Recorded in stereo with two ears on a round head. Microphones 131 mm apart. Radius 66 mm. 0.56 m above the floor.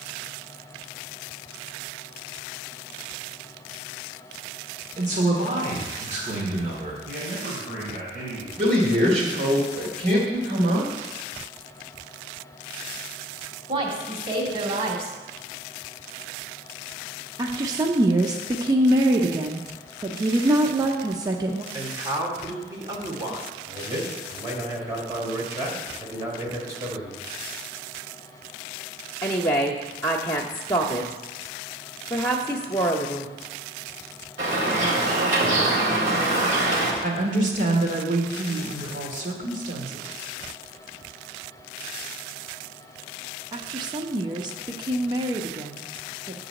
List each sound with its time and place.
5.0 s a man speaking: 45° right (ahead or behind), 1.6 m
7.0 s a man speaking: 45° right (ahead or behind), 3 m
8.6 s a man speaking: 70° right (ahead or behind), 2.5 m
13.7 s a woman speaking: 35° right (ahead or behind), 1.8 m
17.4 s a woman speaking: 25° right (ahead or behind), 0.6 m
21.7 s a man speaking: 25° right (ahead or behind), 1.5 m
23.7 s a man speaking: 20° right (ahead or behind), 2 m
29.2 s a woman speaking: 20° left (ahead or behind), 0.9 m
34.4 s a bird: 50° right (ahead or behind), 1.7 m
37.0 s a woman speaking: 55° right (ahead or behind), 1.7 m
43.5 s a woman speaking: 30° right (ahead or behind), 0.7 m